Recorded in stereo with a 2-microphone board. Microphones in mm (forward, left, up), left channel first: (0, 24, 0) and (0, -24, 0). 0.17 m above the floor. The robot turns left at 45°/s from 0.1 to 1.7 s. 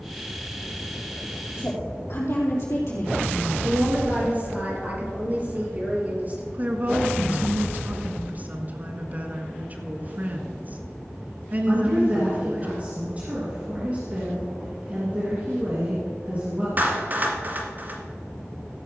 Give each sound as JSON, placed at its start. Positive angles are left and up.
{"t": 1.6, "sound": "a woman speaking", "side_deg": 65, "distance_m": 4.5}
{"t": 3.6, "sound": "a woman speaking", "side_deg": -30, "distance_m": 4.0}
{"t": 6.5, "sound": "a woman speaking", "side_deg": -35, "distance_m": 1.8}
{"t": 11.7, "sound": "a woman speaking", "side_deg": -30, "distance_m": 2.5}
{"t": 16.8, "sound": "a clap", "side_deg": -40, "distance_m": 1.5}